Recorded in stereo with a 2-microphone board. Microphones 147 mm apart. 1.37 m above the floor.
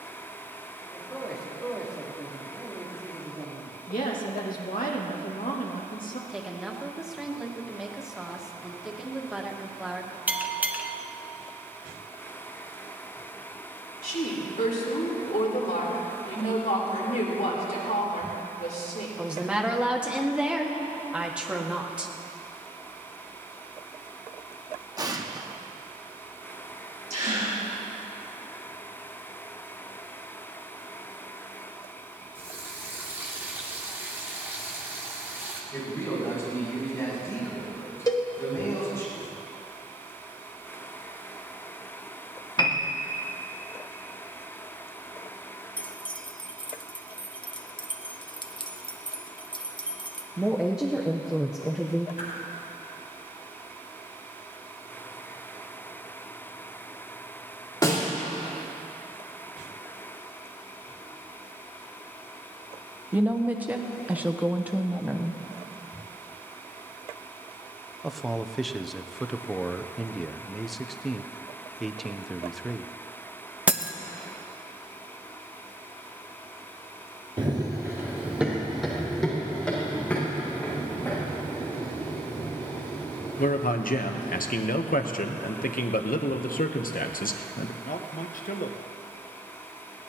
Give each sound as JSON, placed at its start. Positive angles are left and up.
{"t": 0.9, "sound": "a man speaking", "side_deg": 5, "distance_m": 3.5}
{"t": 3.9, "sound": "a woman speaking", "side_deg": 80, "distance_m": 2.0}
{"t": 6.3, "sound": "a woman speaking", "side_deg": -5, "distance_m": 1.5}
{"t": 10.3, "sound": "a bell", "side_deg": -10, "distance_m": 0.7}
{"t": 14.0, "sound": "a woman speaking", "side_deg": 85, "distance_m": 3.5}
{"t": 19.2, "sound": "a woman speaking", "side_deg": -10, "distance_m": 1.7}
{"t": 25.0, "sound": "an explosion", "side_deg": -25, "distance_m": 0.9}
{"t": 27.1, "sound": "a gasp", "side_deg": -60, "distance_m": 6.0}
{"t": 32.4, "sound": "a running tap", "side_deg": -15, "distance_m": 2.0}
{"t": 35.7, "sound": "a man speaking", "side_deg": 20, "distance_m": 6.5}
{"t": 38.1, "sound": "a cowbell", "side_deg": 25, "distance_m": 1.1}
{"t": 42.6, "sound": "a piano", "side_deg": 30, "distance_m": 1.1}
{"t": 45.8, "sound": "keys jangling", "side_deg": 35, "distance_m": 0.9}
{"t": 50.4, "sound": "a woman speaking", "side_deg": -5, "distance_m": 0.8}
{"t": 52.2, "sound": "a whoosh", "side_deg": 75, "distance_m": 3.5}
{"t": 57.8, "sound": "a snare drum", "side_deg": 25, "distance_m": 3.5}
{"t": 63.1, "sound": "a woman speaking", "side_deg": -10, "distance_m": 0.9}
{"t": 68.0, "sound": "a man speaking", "side_deg": 0, "distance_m": 0.6}
{"t": 73.7, "sound": "breaking glass", "side_deg": -10, "distance_m": 0.7}
{"t": 77.4, "sound": "running footsteps", "side_deg": -35, "distance_m": 1.9}
{"t": 83.4, "sound": "a man speaking", "side_deg": 85, "distance_m": 0.9}
{"t": 87.8, "sound": "a man speaking", "side_deg": 70, "distance_m": 0.9}